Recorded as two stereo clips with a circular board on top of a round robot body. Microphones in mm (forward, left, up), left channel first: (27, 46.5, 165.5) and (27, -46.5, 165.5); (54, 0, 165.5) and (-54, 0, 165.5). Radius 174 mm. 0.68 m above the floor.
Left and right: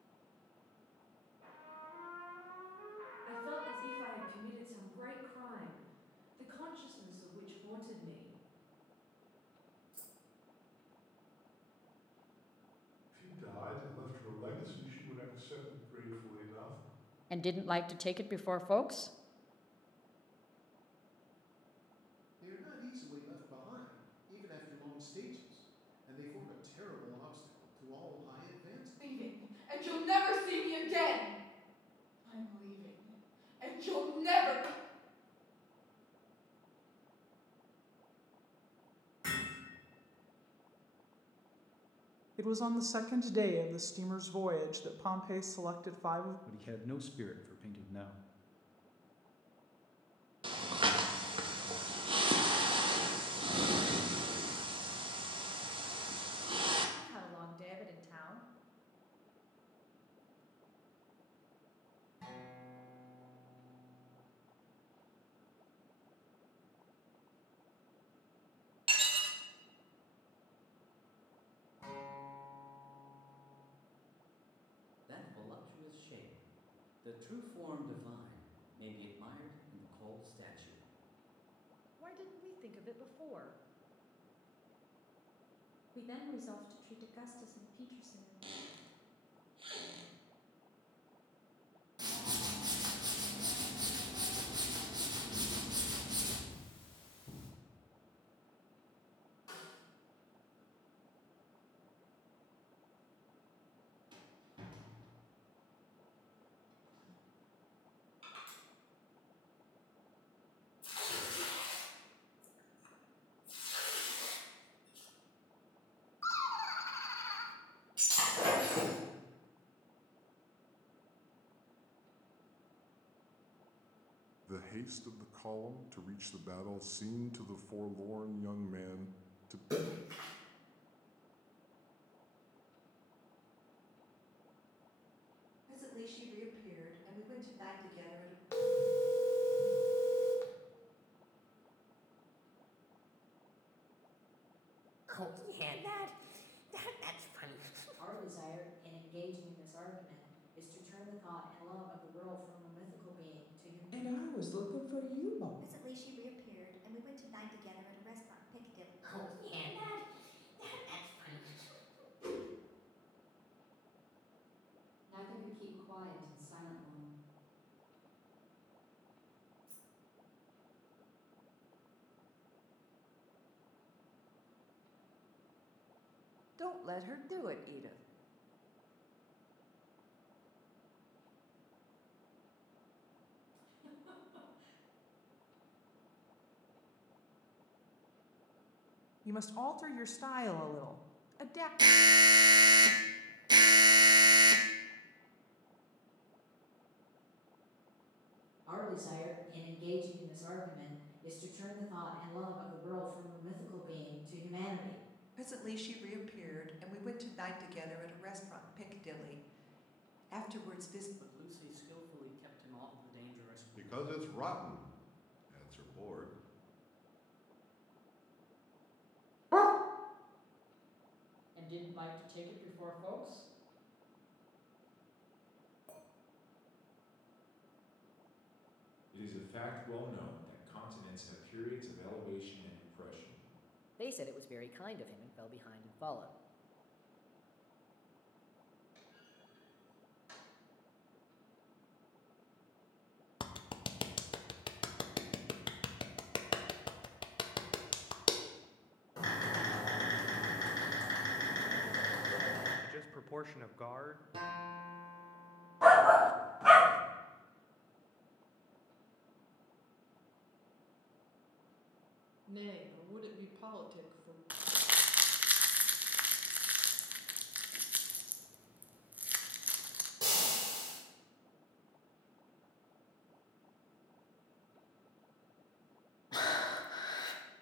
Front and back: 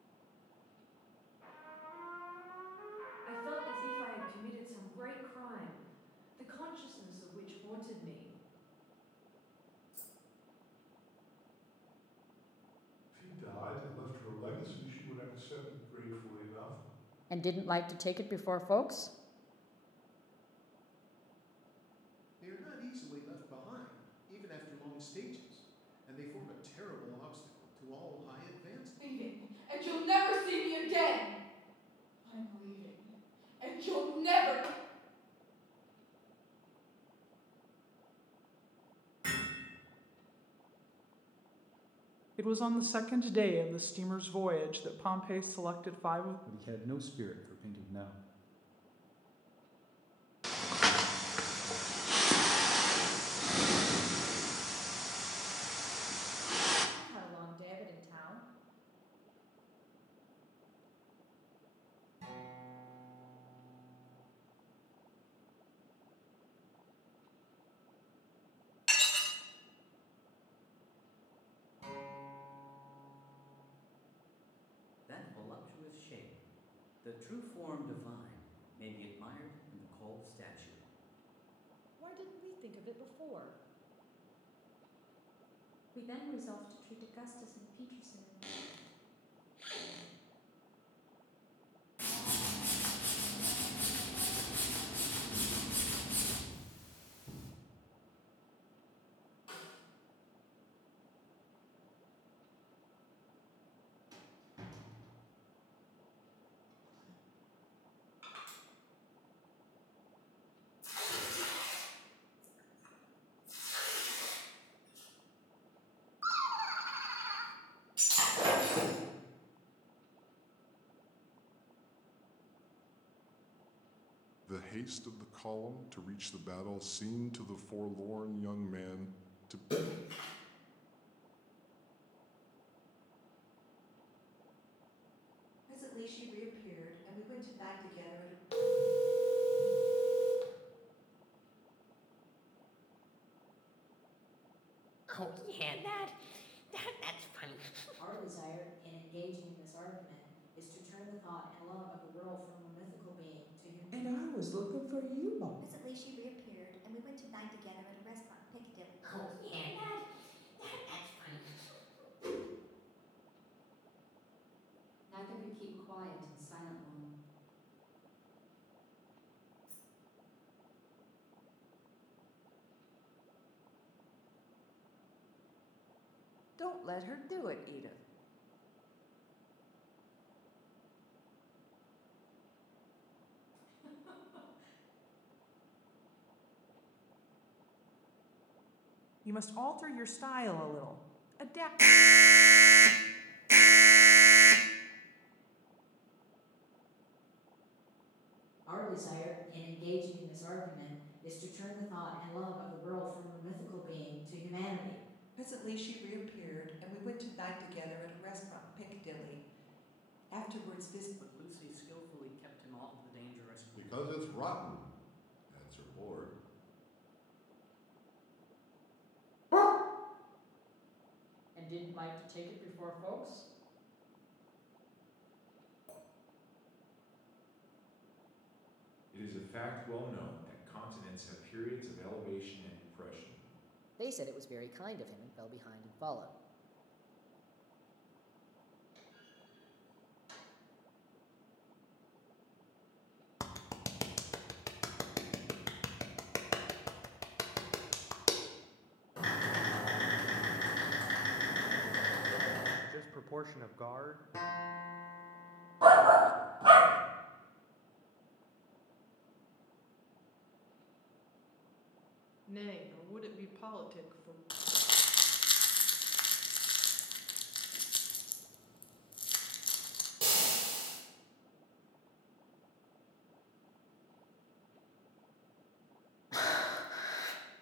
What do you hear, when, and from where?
1.4 s a trumpet: 95° right, 3 m
3.3 s a woman speaking: 100° right, 3 m
9.9 s keys jangling: 65° right, 2.5 m
13.1 s a man speaking: 35° right, 3.5 m
17.3 s a woman speaking: 10° left, 0.5 m
22.4 s a man speaking: 85° right, 1.4 m
29.0 s a shout: 145° right, 3.5 m
34.6 s tapping: 100° right, 1.4 m
39.2 s hammering: 135° right, 3.5 m
42.4 s a woman speaking: 115° right, 0.6 m
46.5 s a man speaking: 175° left, 0.6 m
50.4 s breathing: 90° right, 0.7 m
57.0 s a woman speaking: 175° left, 1.0 m
62.2 s a guitar: 170° right, 2.5 m
68.9 s dishes clattering: 85° right, 0.7 m
71.8 s a guitar: 160° left, 1.2 m
75.1 s a man speaking: 65° right, 1.4 m
82.0 s a woman speaking: 165° right, 0.8 m
86.0 s a woman speaking: 55° left, 1.1 m
88.4 s a squeak: 80° right, 1.0 m
92.0 s a whoosh: 70° right, 1.3 m
96.5 s cutlery clinking: 60° left, 1.8 m
99.5 s a snare drum: 40° left, 1.5 m
104.1 s a rattle: 125° right, 1.0 m
108.2 s crushing: 110° right, 2.0 m
110.8 s tearing paper: 60° left, 1.0 m
116.2 s laughter: 125° left, 1.0 m
118.0 s breaking glass: 130° right, 1.7 m
124.5 s a man speaking: 95° right, 0.6 m
129.7 s a splash: 40° right, 2.5 m
135.7 s a woman speaking: 45° right, 2.5 m
138.5 s a phone ringing: 25° left, 1.0 m
145.1 s laughter: 70° right, 0.7 m
148.0 s a woman speaking: 15° right, 3.5 m
153.9 s a woman speaking: 125° left, 1.2 m
155.6 s a woman speaking: 135° right, 1.4 m
159.0 s laughter: 50° right, 3 m
162.2 s a whoosh: 125° right, 3.5 m
165.1 s a woman speaking: 85° right, 2 m
169.7 s keys jangling: 80° right, 3.5 m
176.6 s a woman speaking: 50° right, 0.6 m
183.6 s a giggle: 70° right, 1.1 m
189.2 s a woman speaking: 55° left, 0.6 m
191.8 s an alarm: 115° right, 0.5 m
198.7 s a woman speaking: 60° right, 2 m
205.4 s a woman speaking: straight ahead, 1.5 m
211.2 s a man speaking: 60° right, 1.5 m
213.8 s a man speaking: 15° left, 1.2 m
219.5 s a dog barking: 10° right, 0.5 m
221.6 s a woman speaking: 115° right, 1.8 m
225.9 s a clink: 15° left, 1.4 m
229.1 s a man speaking: 75° left, 1.8 m
234.0 s a man speaking: 150° left, 0.5 m
238.9 s a clunk: 155° right, 4 m
243.4 s a clap: 60° left, 0.5 m
249.2 s typing on a keyboard: 45° left, 2 m
252.8 s a man speaking: 175° right, 0.6 m
254.3 s a guitar: 65° right, 0.7 m
255.8 s a shout: 170° right, 0.8 m
262.5 s a woman speaking: 75° right, 1.0 m
264.5 s crumpling: 20° right, 0.7 m
270.2 s frying: 140° right, 0.9 m
276.3 s breathing: 55° left, 0.9 m